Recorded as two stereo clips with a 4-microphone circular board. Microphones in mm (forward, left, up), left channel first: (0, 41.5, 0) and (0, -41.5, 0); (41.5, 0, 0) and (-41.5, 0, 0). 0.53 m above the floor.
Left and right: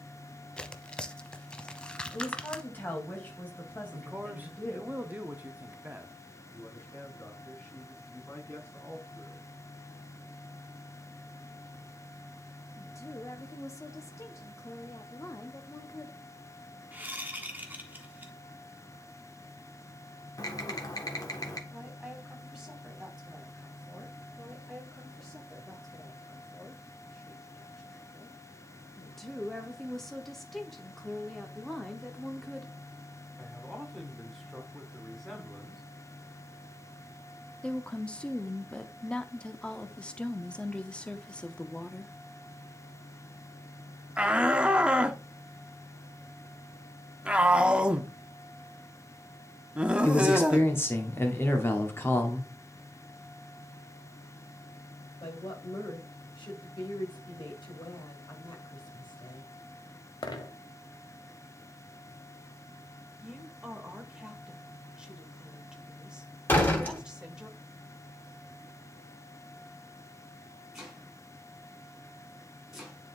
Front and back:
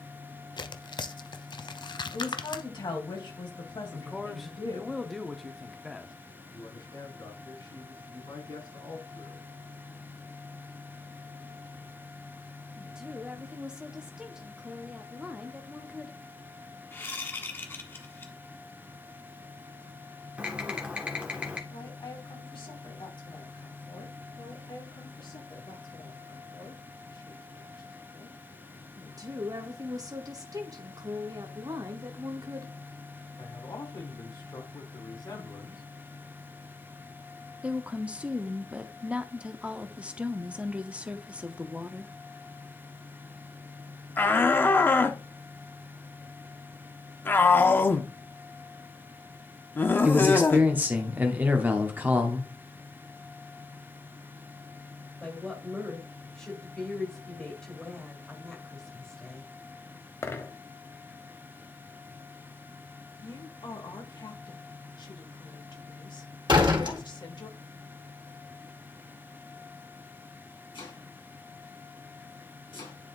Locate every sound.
0.6 s tearing paper: 10° left, 0.6 m
2.1 s a woman speaking: 20° left, 3 m
3.9 s a man speaking: 90° right, 0.8 m
6.5 s a man speaking: 30° left, 4.5 m
12.8 s a woman speaking: 105° left, 0.8 m
16.9 s a whoosh: 40° right, 1.3 m
20.4 s typing on a keyboard: 105° left, 1.4 m
21.7 s a woman speaking: 10° right, 3 m
24.4 s a woman speaking: 5° left, 5.5 m
29.0 s a woman speaking: 175° left, 0.9 m
33.4 s a man speaking: 5° left, 1.5 m
37.6 s a woman speaking: 135° left, 0.6 m
44.2 s a shout: 30° right, 0.8 m
50.0 s a man speaking: 125° left, 1.5 m
55.2 s a woman speaking: 80° left, 2 m
60.2 s a dropped coin: 60° left, 0.9 m
63.2 s a woman speaking: 10° right, 1.8 m
66.5 s a door slam: 155° left, 2 m
70.7 s chopping: 5° right, 4 m